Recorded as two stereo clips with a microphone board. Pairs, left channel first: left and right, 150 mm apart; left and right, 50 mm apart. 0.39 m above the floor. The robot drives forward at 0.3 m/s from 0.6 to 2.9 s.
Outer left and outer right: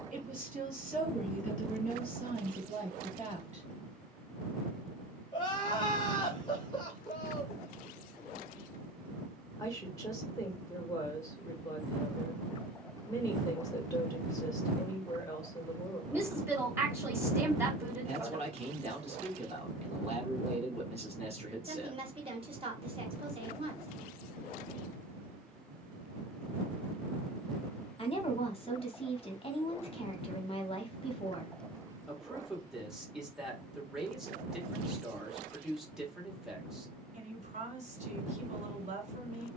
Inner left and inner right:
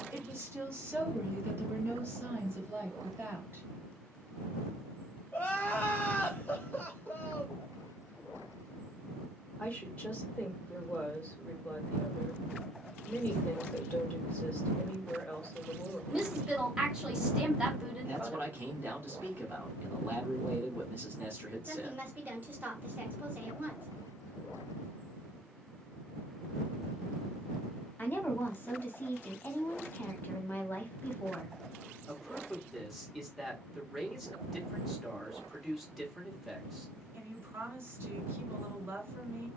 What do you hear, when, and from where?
0.1 s a woman speaking: 45° right (ahead or behind), 1.8 m; by 3.7 s 40° right (ahead or behind), 2.0 m
5.3 s crying: 30° left (ahead or behind), 1.2 m
9.6 s a woman speaking: 20° left (ahead or behind), 1.2 m
16.1 s a woman speaking: 15° right (ahead or behind), 1.7 m
18.1 s a man speaking: 40° right (ahead or behind), 1.5 m
21.6 s a woman speaking: 35° right (ahead or behind), 1.3 m
28.0 s a woman speaking: 35° left (ahead or behind), 1.0 m
32.1 s a man speaking: 5° right (ahead or behind), 1.3 m
37.1 s a woman speaking: 45° right (ahead or behind), 1.8 m